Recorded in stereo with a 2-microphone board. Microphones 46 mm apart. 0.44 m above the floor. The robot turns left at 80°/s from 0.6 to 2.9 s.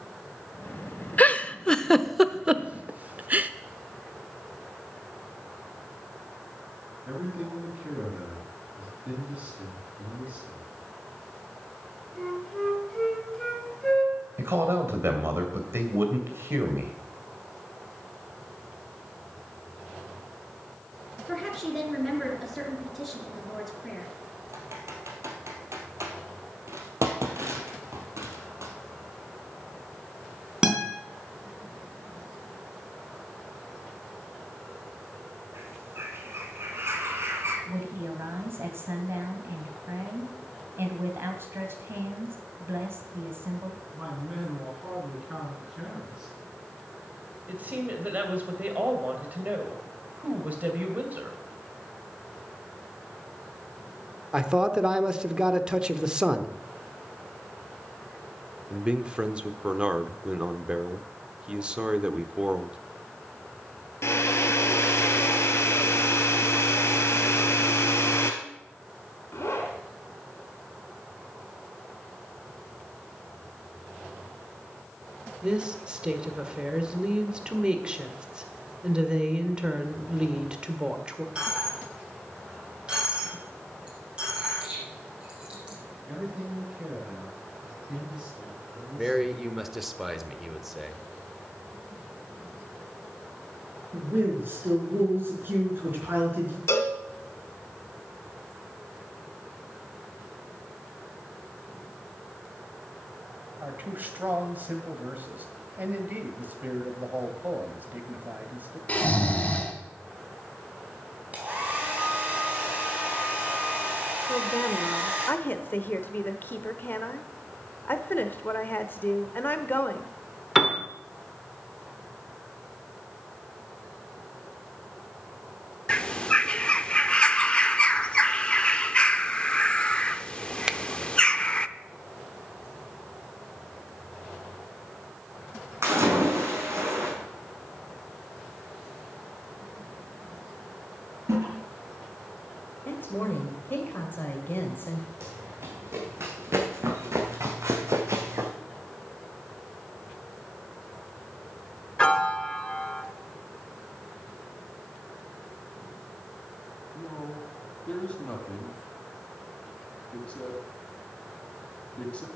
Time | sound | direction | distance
1.2 | a giggle | 40° left (ahead or behind) | 0.6 m
7.0 | a man speaking | 30° right (ahead or behind) | 4 m
12.2 | a flute | 10° left (ahead or behind) | 3.5 m
14.4 | a man speaking | 60° right (ahead or behind) | 2.5 m
21.3 | a woman speaking | centre (ahead or behind) | 5.5 m
24.5 | typing on a keyboard | 80° right | 2 m
30.6 | a guitar | 20° right (ahead or behind) | 3.5 m
35.5 | a bird | 65° right (ahead or behind) | 2.5 m
37.7 | a woman speaking | 60° right (ahead or behind) | 2.5 m
43.9 | a man speaking | 15° right (ahead or behind) | 6 m
47.5 | a woman speaking | 35° right (ahead or behind) | 2.5 m
54.3 | a man speaking | 15° right (ahead or behind) | 0.8 m
58.7 | a man speaking | 20° right (ahead or behind) | 0.8 m
64.0 | a hair dryer | 70° left (ahead or behind) | 1.7 m
69.3 | a zipper | 65° left (ahead or behind) | 4 m
75.4 | a woman speaking | 20° right (ahead or behind) | 1.7 m
81.3 | a dropped coin | 25° right (ahead or behind) | 7 m
86.1 | a man speaking | 25° right (ahead or behind) | 7 m
89.0 | a man speaking | 5° right (ahead or behind) | 1.2 m
93.9 | a man speaking | 50° right (ahead or behind) | 5 m
96.7 | a cowbell | 70° left (ahead or behind) | 1.9 m
103.6 | a man speaking | 40° right (ahead or behind) | 2 m
108.9 | snoring | 35° left (ahead or behind) | 2.5 m
111.3 | a hair dryer | 35° right (ahead or behind) | 3.5 m
114.3 | a woman speaking | 45° left (ahead or behind) | 1.0 m
120.5 | a piano | 5° right (ahead or behind) | 1.4 m
125.9 | a bird | 25° left (ahead or behind) | 0.5 m
130.7 | a finger snap | 15° right (ahead or behind) | 0.6 m
135.8 | a splash | 70° right (ahead or behind) | 4.5 m
141.3 | a toilet flushing | 75° right (ahead or behind) | 6.5 m
142.8 | a woman speaking | 50° left (ahead or behind) | 2 m
145.2 | running footsteps | 60° right (ahead or behind) | 4.5 m
152.0 | a piano | 25° left (ahead or behind) | 1.1 m
156.9 | a man speaking | 25° left (ahead or behind) | 2.5 m